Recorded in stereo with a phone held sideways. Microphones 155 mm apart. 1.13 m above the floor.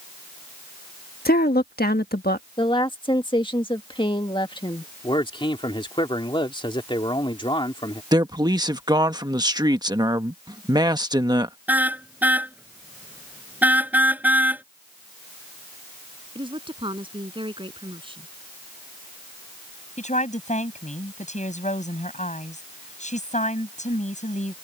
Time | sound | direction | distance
1.2 | a woman speaking | 85° left | ?
2.6 | a woman speaking | 30° left (ahead or behind) | ?
5.0 | a man speaking | 35° left (ahead or behind) | ?
8.1 | a man speaking | 25° right (ahead or behind) | ?
11.7 | a car horn | 10° right (ahead or behind) | ?
16.4 | a woman speaking | 30° right (ahead or behind) | ?
20.0 | a woman speaking | 50° left (ahead or behind) | ?